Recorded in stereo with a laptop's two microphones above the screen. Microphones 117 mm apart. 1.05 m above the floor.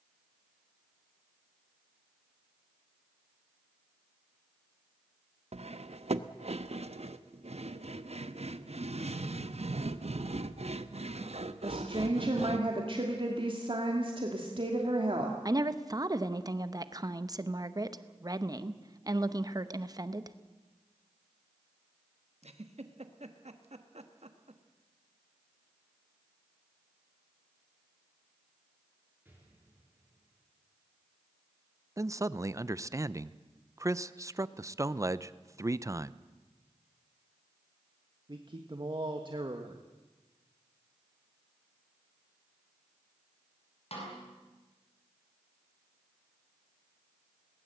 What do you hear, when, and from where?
5.5 s cutlery clinking: 65° right (ahead or behind), 0.9 m
11.6 s a woman speaking: 50° right (ahead or behind), 2.5 m
15.4 s a woman speaking: 35° right (ahead or behind), 0.8 m
22.4 s a giggle: 70° right (ahead or behind), 1.3 m
29.2 s an explosion: 15° right (ahead or behind), 8.5 m
32.0 s a man speaking: 30° right (ahead or behind), 0.6 m
38.3 s a man speaking: 45° right (ahead or behind), 1.6 m
43.9 s a snare drum: 60° left (ahead or behind), 5.5 m